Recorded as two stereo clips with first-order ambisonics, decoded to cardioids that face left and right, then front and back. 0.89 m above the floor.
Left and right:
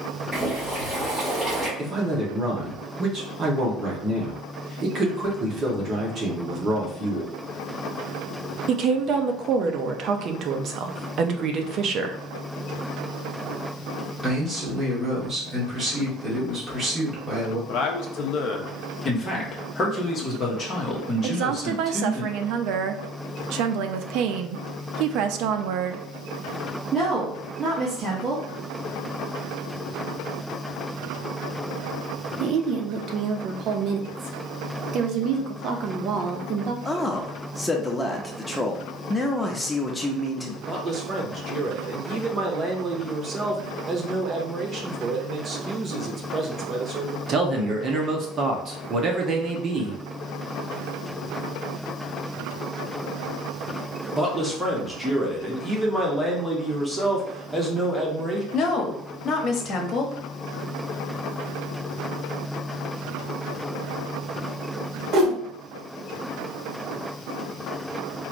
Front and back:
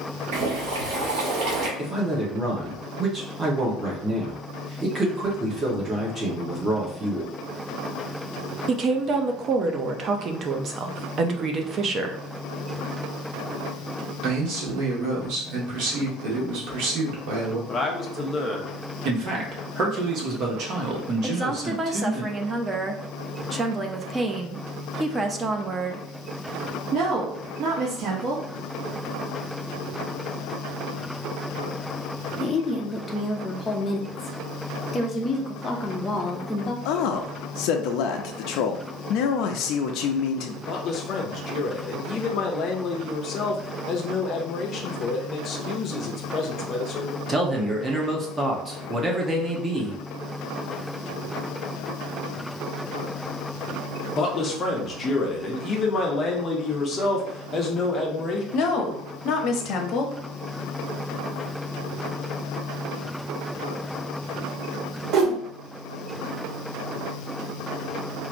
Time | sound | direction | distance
0.3 | boiling | 165° right | 1.9 m
1.8 | a man speaking | 125° right | 1.1 m
8.7 | a woman speaking | 130° right | 0.6 m
14.2 | a man speaking | 170° right | 1.8 m
17.7 | a man speaking | 70° left | 0.8 m
19.1 | a man speaking | 150° left | 1.3 m
21.2 | a woman speaking | 105° right | 0.5 m
26.9 | a woman speaking | 150° right | 0.9 m
32.4 | a woman speaking | 65° right | 0.6 m
36.9 | a man speaking | 10° left | 0.6 m
40.7 | a man speaking | 40° right | 0.7 m
47.3 | a man speaking | 120° right | 0.8 m
54.2 | a man speaking | 10° right | 0.8 m
58.5 | a woman speaking | 40° left | 0.9 m
65.1 | a whoosh | 145° right | 1.1 m